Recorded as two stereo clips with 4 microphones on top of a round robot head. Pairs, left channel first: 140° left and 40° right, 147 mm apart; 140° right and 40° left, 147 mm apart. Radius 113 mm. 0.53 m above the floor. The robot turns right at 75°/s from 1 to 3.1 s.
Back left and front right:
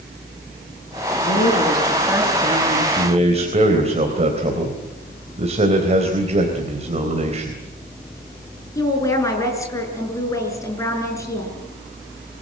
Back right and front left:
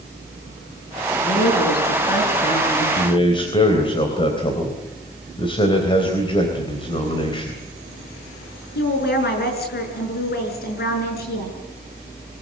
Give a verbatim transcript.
You may spare yourself that trouble. The Senate has rejected his nomination. He will wear my red skirt and blue waist and brown mantilla.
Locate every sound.
1.2 s a woman speaking: 165° left, 7 m; by 2.9 s 70° right, 7 m
3.0 s a man speaking: 95° right, 3.5 m; by 7.6 s 85° right, 3.5 m
8.8 s a woman speaking: 150° right, 7 m